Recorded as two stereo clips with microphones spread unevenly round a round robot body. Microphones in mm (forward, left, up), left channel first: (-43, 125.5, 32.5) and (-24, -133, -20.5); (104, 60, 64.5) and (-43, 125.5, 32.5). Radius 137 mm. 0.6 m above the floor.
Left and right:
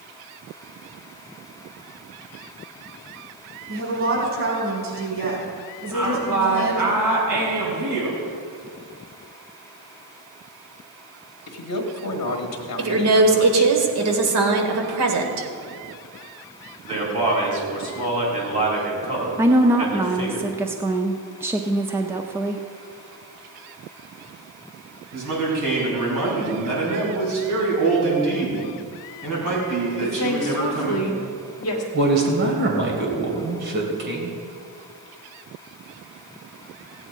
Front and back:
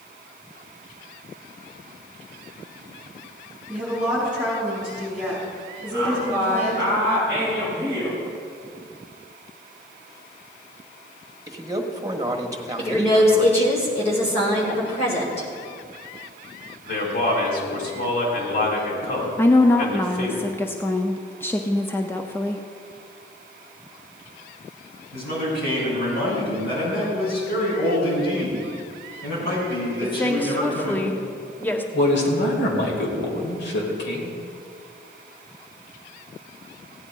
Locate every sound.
3.7 s a woman speaking: 120° right, 5 m
5.9 s a woman speaking: 90° right, 3.5 m
11.5 s a man speaking: 105° left, 1.4 m
12.8 s a woman speaking: 90° right, 1.9 m
16.9 s a man speaking: 20° right, 3 m
19.4 s a woman speaking: 110° right, 0.6 m
25.1 s a man speaking: 75° right, 5 m
30.0 s a woman speaking: 65° left, 1.6 m
31.9 s a man speaking: 35° right, 2.5 m